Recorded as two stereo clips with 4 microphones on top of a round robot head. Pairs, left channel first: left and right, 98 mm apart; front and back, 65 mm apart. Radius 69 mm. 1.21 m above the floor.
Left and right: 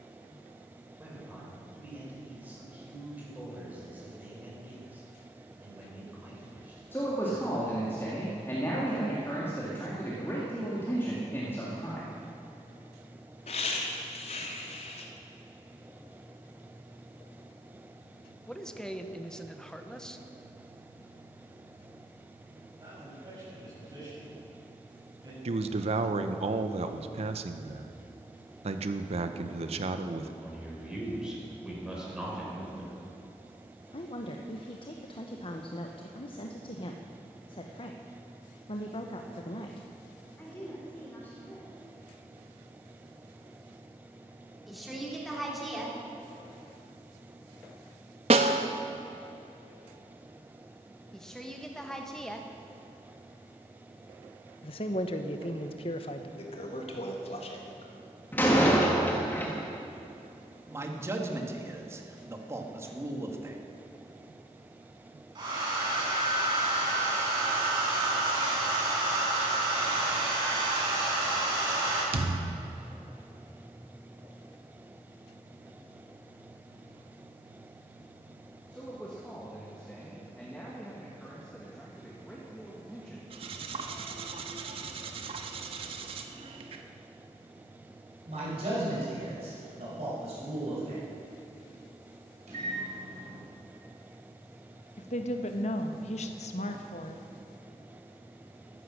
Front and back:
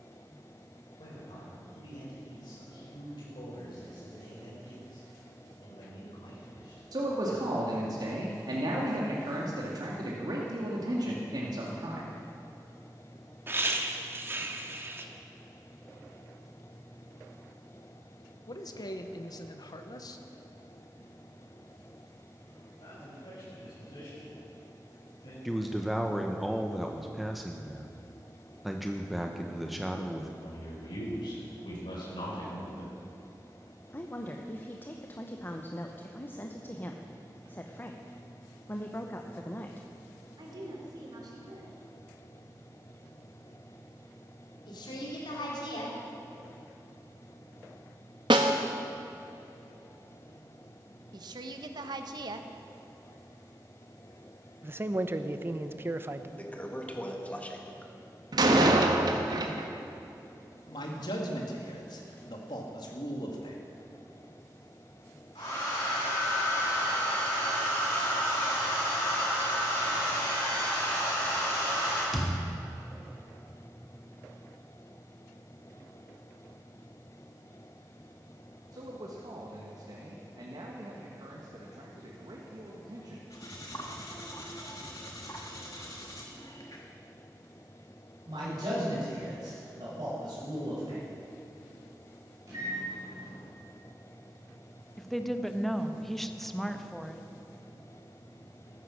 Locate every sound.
1.0 s a man speaking: 20° right, 6.5 m
6.9 s a man speaking: 160° left, 2 m
13.5 s laughter: 125° left, 2 m
18.5 s a man speaking: 5° left, 1.2 m
22.8 s a man speaking: 45° right, 6.5 m
25.4 s a man speaking: 90° right, 1.0 m
30.4 s a man speaking: 10° right, 5.5 m
33.9 s a woman speaking: 60° left, 1.0 m
40.4 s a woman speaking: 165° left, 4 m
44.7 s a woman speaking: straight ahead, 3 m
48.3 s a snare drum: 135° right, 0.7 m
51.1 s a woman speaking: 175° left, 1.2 m
54.6 s a man speaking: 125° left, 0.9 m
56.4 s a toilet flushing: 70° left, 1.6 m
58.3 s a door slam: 165° left, 1.5 m
60.7 s a man speaking: 25° right, 2.0 m
65.3 s a hair dryer: 50° right, 6 m
72.1 s a thud: 90° right, 0.7 m
78.7 s a man speaking: 175° left, 2 m
83.3 s cutlery clinking: 65° right, 1.1 m
88.3 s a man speaking: 130° right, 5.5 m
92.5 s a microwave: 115° right, 5.5 m
95.0 s a woman speaking: 85° left, 1.2 m